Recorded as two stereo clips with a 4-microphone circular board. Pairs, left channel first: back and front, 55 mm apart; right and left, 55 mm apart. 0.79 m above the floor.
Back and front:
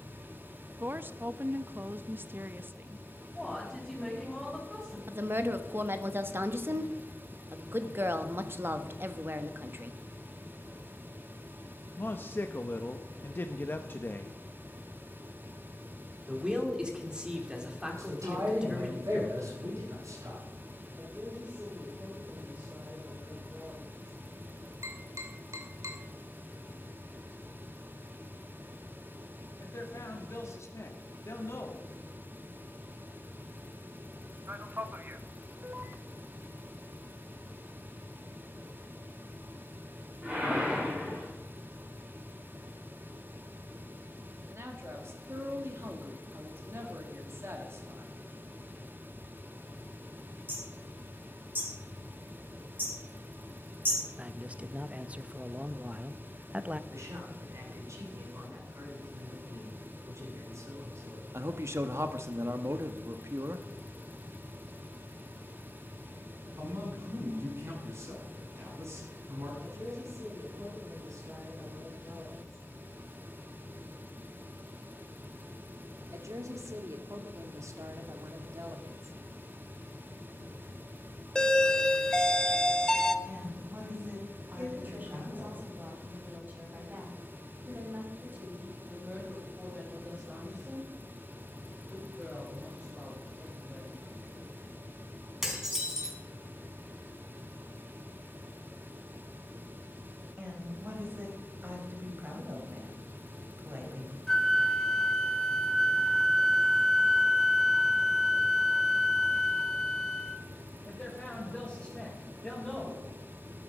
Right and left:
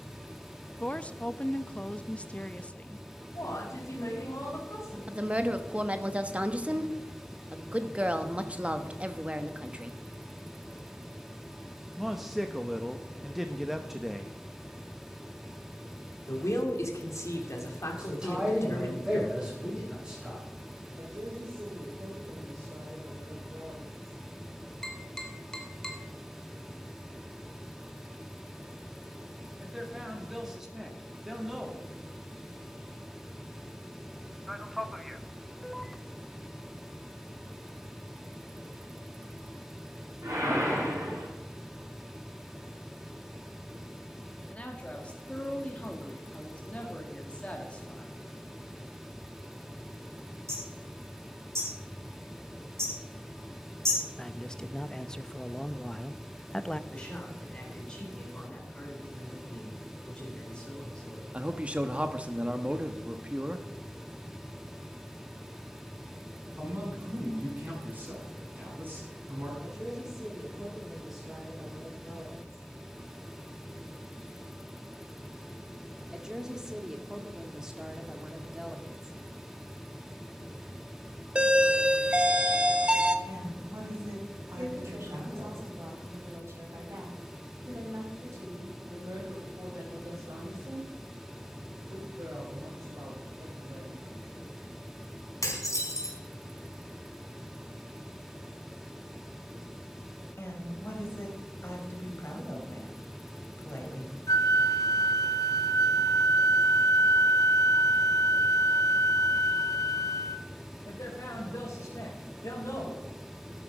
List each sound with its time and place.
0.8 s a woman speaking: 35° right, 0.6 m
3.3 s a woman speaking: 90° right, 4.5 m
5.1 s a woman speaking: 30° left, 1.1 m
12.0 s a man speaking: 175° left, 0.8 m
16.3 s a man speaking: 75° right, 2.0 m
17.9 s a man speaking: 15° left, 8.5 m
21.0 s a woman speaking: 65° left, 3 m
24.8 s tapping: 15° right, 2.5 m
29.6 s a man speaking: 170° left, 2 m
34.5 s a man speaking: 5° right, 1.0 m
40.2 s a whoosh: 65° left, 8 m
44.5 s a man speaking: 25° right, 1.9 m
50.5 s hammering: 55° left, 6.5 m
54.2 s a man speaking: 30° right, 0.6 m
56.9 s a man speaking: 20° right, 3.5 m
61.3 s a man speaking: 25° left, 0.8 m
66.6 s a man speaking: 35° left, 7 m
69.6 s a woman speaking: 5° left, 8 m
76.1 s a woman speaking: 10° left, 1.7 m
81.3 s a doorbell: 125° left, 0.8 m
83.2 s a woman speaking: 55° left, 6 m
84.6 s a woman speaking: 55° left, 5 m
88.8 s a woman speaking: 70° left, 6 m
95.4 s dishes clattering: 85° right, 4.5 m
100.4 s a woman speaking: 50° right, 3.5 m
104.3 s a flute: 100° right, 0.7 m
110.8 s a man speaking: 100° right, 3.5 m